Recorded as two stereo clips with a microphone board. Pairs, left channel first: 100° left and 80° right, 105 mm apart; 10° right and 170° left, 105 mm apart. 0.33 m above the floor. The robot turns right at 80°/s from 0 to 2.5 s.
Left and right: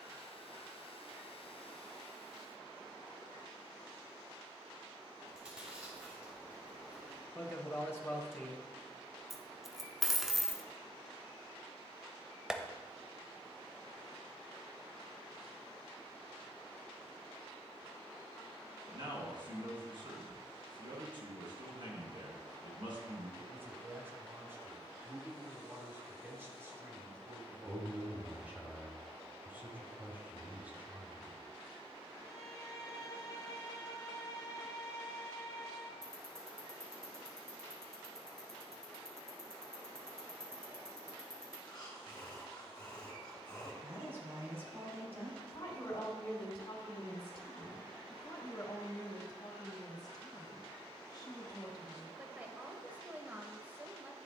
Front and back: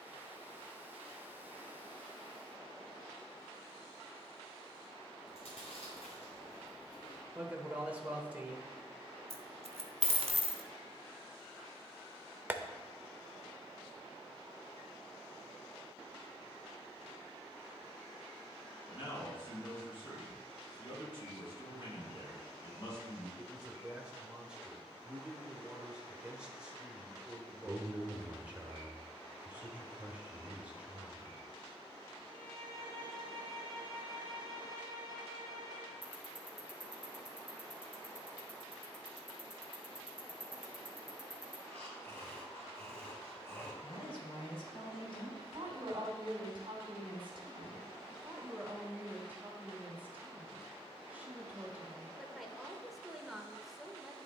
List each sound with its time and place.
5.3 s chewing: straight ahead, 2.5 m
7.3 s a man speaking: 115° left, 0.9 m
9.3 s a dropped coin: 170° right, 0.8 m
12.5 s tapping: 150° right, 0.6 m
18.9 s a man speaking: 45° right, 3 m
23.4 s a man speaking: 120° right, 1.5 m
27.6 s a man speaking: 130° right, 1.3 m
32.2 s a violin: 140° left, 1.6 m
36.0 s ticking: 15° left, 1.9 m
41.7 s breathing: 60° left, 3 m
43.8 s a woman speaking: 15° right, 2.5 m
45.4 s a woman speaking: 140° left, 1.9 m
48.1 s a woman speaking: 105° left, 1.4 m
52.2 s a woman speaking: 105° right, 0.8 m